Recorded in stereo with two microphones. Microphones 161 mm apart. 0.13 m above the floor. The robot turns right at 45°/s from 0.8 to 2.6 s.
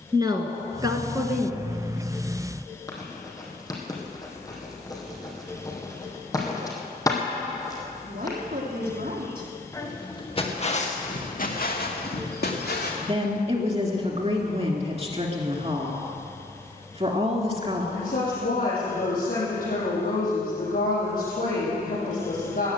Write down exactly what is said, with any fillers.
No, God forbid. Wonderful if he was right. Then it was as if a great wind had struck in the hall. For all the scarlet... Such wise of those sempiternal roses, the garlands twain, encompassed us about.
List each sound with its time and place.
0.1 s a woman speaking: 45° right, 1.6 m; by 1.6 s 10° right, 1.6 m
2.9 s writing: 20° left (ahead or behind), 2.5 m
8.1 s a woman speaking: 70° right (ahead or behind), 4 m
9.7 s footsteps: 20° left (ahead or behind), 3 m; by 12.9 s 85° left, 3.5 m
13.0 s a woman speaking: 40° right (ahead or behind), 1.9 m
17.9 s a woman speaking: 65° left (ahead or behind), 6 m